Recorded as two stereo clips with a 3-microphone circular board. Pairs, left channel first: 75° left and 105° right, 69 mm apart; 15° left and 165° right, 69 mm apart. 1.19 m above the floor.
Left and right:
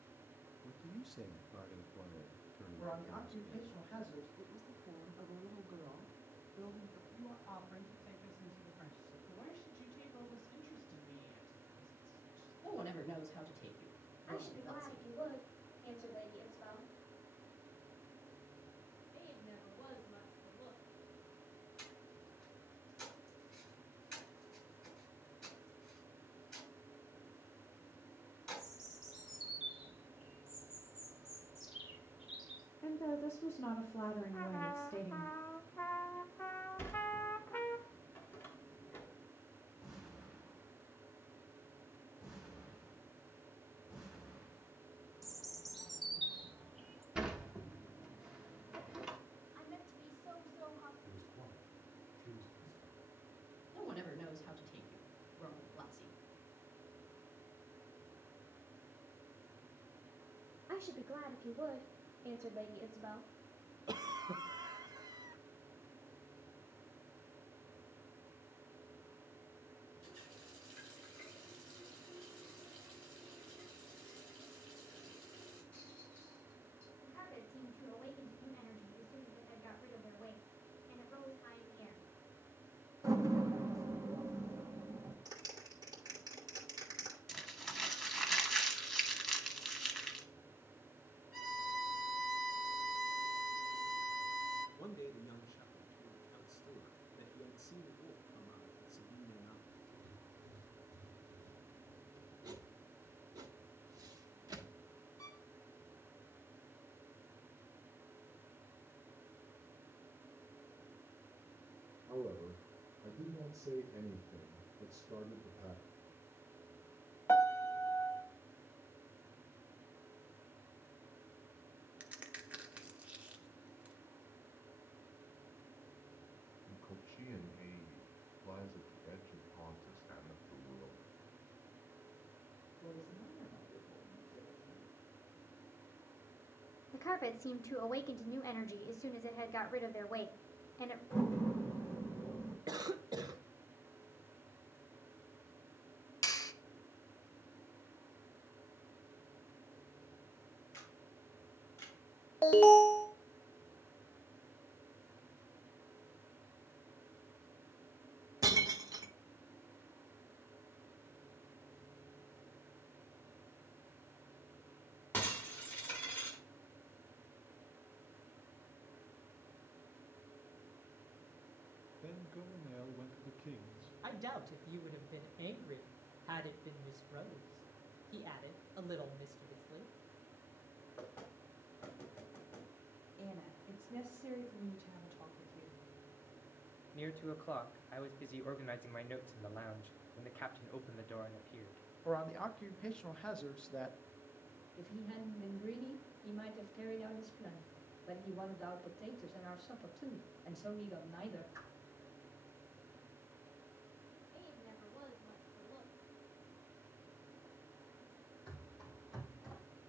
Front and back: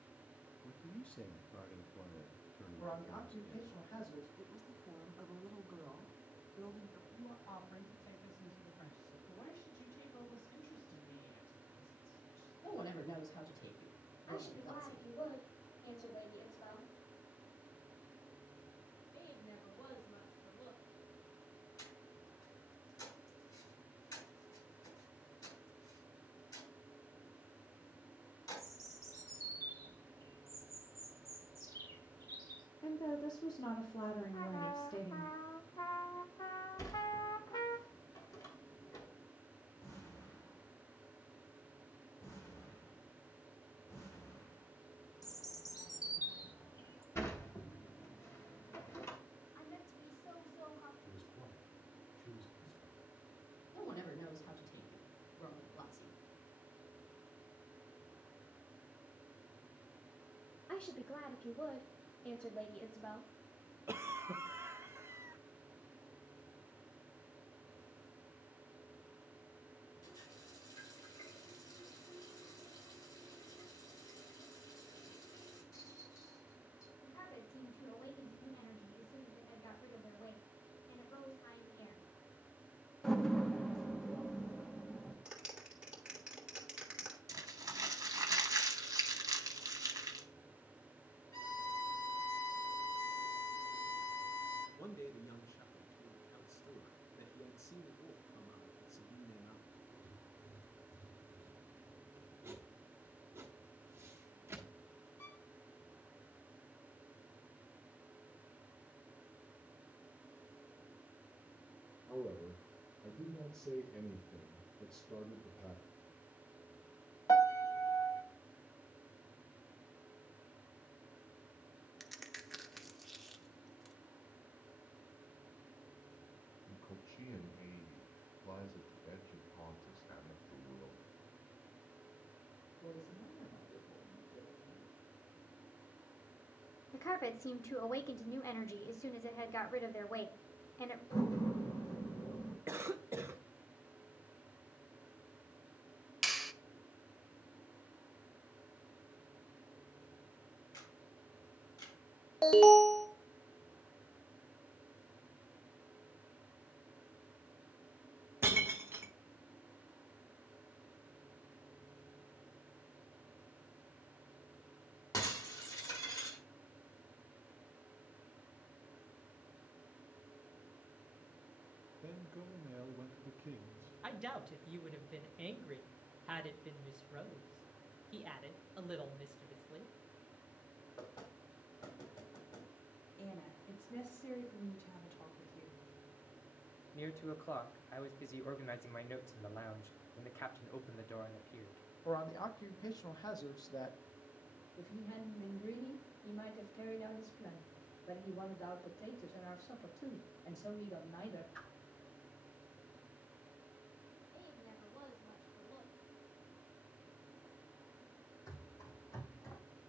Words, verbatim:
What do you say, Pride of the Planet? For on the occupational hazards, it was the form of a little girl building a poor offering to take us into the friendship. Why should you take all this interest in me? No one ever knows how to take you. I should be glad if you would, answered Lady Isabel. Abe never was much for look. And though this was not a flattering way of stating No one ever knows how to take you, grumbled Flopsy. I should be glad if you would, answered Lady Isabel. The habit seemed to awaken to new energy as soon as it had got rid of their weight, and it rose high in the air. One day the young shepherd told Count Stewart that he had seen a wolf come out of the Sabine mountain. However, I did not say anything, but started the pack. In Colchian Aid lies at the edge of Pontus and of the world. What is the matter, my dear boy? You appear upset. The carpet seemed to awaken to new energy as soon as it had got rid of their weight, and it... Then Gouvernail went to the kings. I doubt if you would have been angry had it been Miss Rose, he added, a little mischievously. Anna, it's necessary for me to have a talk with you. Near two o'clock, I was busy organizing my notes in the lounge when the captain opened the door and appeared. For on the occupational hazards that... If he hadn't been greedy, he might have carried out his plan. But he wanted our potatoes and our supper too, and so he got neither. Abe never was much for look.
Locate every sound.
0.6 s a man speaking: 20° right, 0.6 m
2.8 s a man speaking: 15° left, 4 m
4.4 s a woman speaking: 80° right, 1.6 m
7.1 s a man speaking: 5° left, 5.5 m
9.3 s a woman speaking: 10° left, 1.8 m
12.6 s a woman speaking: 25° left, 5.5 m
14.3 s a woman speaking: 15° left, 5.5 m
19.1 s a woman speaking: 25° left, 2.5 m
21.8 s breathing: 5° right, 5 m
28.6 s a bird: 25° right, 3 m
32.8 s a woman speaking: 25° left, 0.9 m
34.3 s a trumpet: 15° left, 0.6 m
36.8 s a sliding door: 25° left, 1.0 m
39.8 s an explosion: 20° right, 3.5 m
45.2 s a bird: 15° right, 0.9 m
47.1 s a sliding door: 25° right, 1.2 m
49.5 s a woman speaking: 25° right, 3 m
51.0 s a man speaking: 70° right, 2 m
53.7 s a woman speaking: 5° right, 3.5 m
60.7 s a woman speaking: 55° right, 0.8 m
63.9 s a cough: 115° right, 0.6 m
70.0 s a running tap: 5° left, 5 m
75.7 s a rattle: 5° left, 3 m
77.0 s a woman speaking: 20° left, 2.5 m
83.0 s a door slam: 70° right, 1.0 m
85.2 s a clap: 90° right, 2.5 m
87.3 s crumpling: 165° left, 1.1 m
91.3 s a violin: 10° right, 3.5 m
94.8 s a man speaking: 45° left, 1.6 m
99.7 s writing: 115° right, 1.6 m
105.2 s a violin: 60° left, 0.9 m
112.1 s a man speaking: 65° right, 1.7 m
117.3 s a piano: 30° left, 0.6 m
122.0 s a crack: 70° right, 0.8 m
126.7 s a man speaking: 20° left, 1.8 m
132.8 s a man speaking: straight ahead, 2.5 m
136.9 s a woman speaking: 45° left, 0.8 m
141.1 s a door slam: 15° left, 2.5 m
142.7 s a cough: 115° right, 0.9 m
146.2 s a clap: 105° left, 0.6 m
150.7 s a camera shutter: 25° left, 2.5 m
152.4 s an alarm: 65° left, 0.8 m
158.4 s breaking glass: 115° right, 0.6 m
165.1 s breaking glass: 15° left, 1.3 m
172.0 s a man speaking: 165° right, 0.7 m
174.0 s a woman speaking: 90° right, 1.0 m
181.0 s knocking: 15° left, 1.8 m
183.2 s a woman speaking: 45° right, 2 m
186.9 s a man speaking: 30° left, 0.7 m
192.1 s a man speaking: straight ahead, 0.8 m
194.8 s a woman speaking: 15° right, 2 m
201.6 s a whoosh: 60° right, 1.5 m
204.3 s a woman speaking: 25° left, 5.5 m
208.5 s running footsteps: straight ahead, 2.5 m; by 209.6 s 25° right, 3 m